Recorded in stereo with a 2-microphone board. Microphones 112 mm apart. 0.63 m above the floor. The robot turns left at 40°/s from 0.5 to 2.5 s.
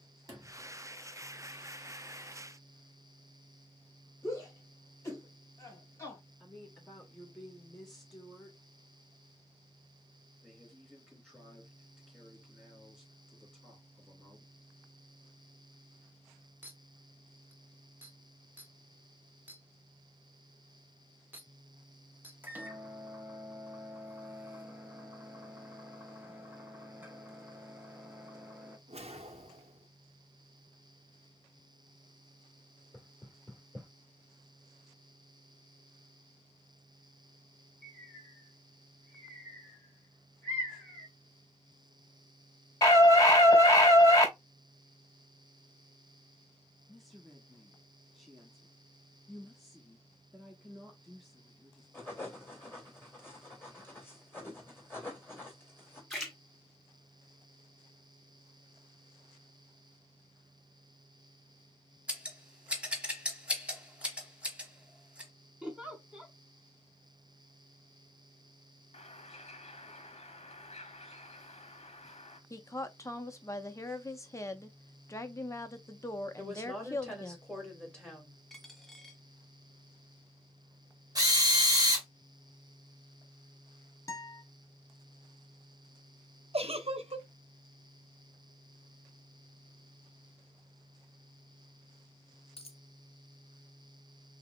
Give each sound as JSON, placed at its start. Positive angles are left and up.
{"t": 0.3, "sound": "a sliding door", "side_deg": -25, "distance_m": 1.8}
{"t": 4.2, "sound": "a shout", "side_deg": 25, "distance_m": 2.0}
{"t": 6.4, "sound": "a woman speaking", "side_deg": 0, "distance_m": 1.2}
{"t": 10.4, "sound": "a man speaking", "side_deg": -5, "distance_m": 2.5}
{"t": 16.6, "sound": "a clink", "side_deg": -15, "distance_m": 0.7}
{"t": 22.4, "sound": "a microwave", "side_deg": -20, "distance_m": 0.7}
{"t": 28.9, "sound": "a whoosh", "side_deg": -70, "distance_m": 0.6}
{"t": 32.9, "sound": "knocking", "side_deg": -10, "distance_m": 1.3}
{"t": 37.8, "sound": "a bird", "side_deg": 10, "distance_m": 2.0}
{"t": 42.8, "sound": "a scream", "side_deg": 30, "distance_m": 2.0}
{"t": 46.9, "sound": "a woman speaking", "side_deg": 0, "distance_m": 0.9}
{"t": 51.9, "sound": "writing", "side_deg": 20, "distance_m": 2.5}
{"t": 56.1, "sound": "a splash", "side_deg": 0, "distance_m": 1.8}
{"t": 62.1, "sound": "scissors", "side_deg": -10, "distance_m": 1.0}
{"t": 65.6, "sound": "a giggle", "side_deg": -10, "distance_m": 1.1}
{"t": 68.9, "sound": "a bird", "side_deg": 70, "distance_m": 0.8}
{"t": 72.5, "sound": "a woman speaking", "side_deg": 25, "distance_m": 0.5}
{"t": 76.4, "sound": "a woman speaking", "side_deg": 5, "distance_m": 1.7}
{"t": 78.5, "sound": "a dropped coin", "side_deg": 5, "distance_m": 0.8}
{"t": 81.2, "sound": "a drill", "side_deg": -35, "distance_m": 1.3}
{"t": 84.1, "sound": "a guitar", "side_deg": 20, "distance_m": 1.2}
{"t": 86.5, "sound": "a giggle", "side_deg": -60, "distance_m": 0.6}
{"t": 92.6, "sound": "a dropped coin", "side_deg": 60, "distance_m": 0.7}